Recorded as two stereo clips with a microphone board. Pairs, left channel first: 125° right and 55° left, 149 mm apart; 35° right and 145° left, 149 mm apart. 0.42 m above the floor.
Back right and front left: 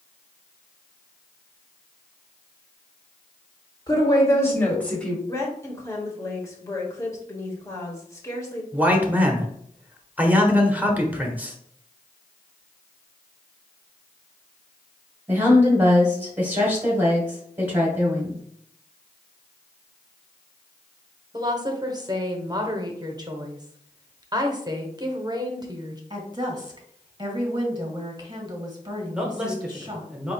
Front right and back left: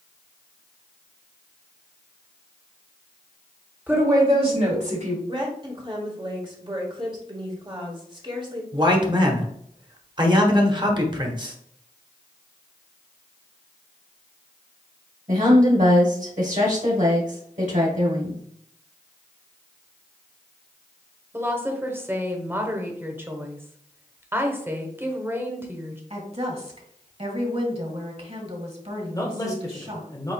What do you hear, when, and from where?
3.9 s a woman speaking: 150° right, 1.5 m; by 5.2 s 155° left, 2.5 m
5.3 s a woman speaking: straight behind, 1.4 m
8.7 s a man speaking: 125° left, 1.0 m
15.3 s a woman speaking: 130° left, 1.8 m
21.3 s a woman speaking: 85° left, 0.9 m
26.1 s a woman speaking: 110° left, 1.5 m
29.1 s a man speaking: 20° right, 1.1 m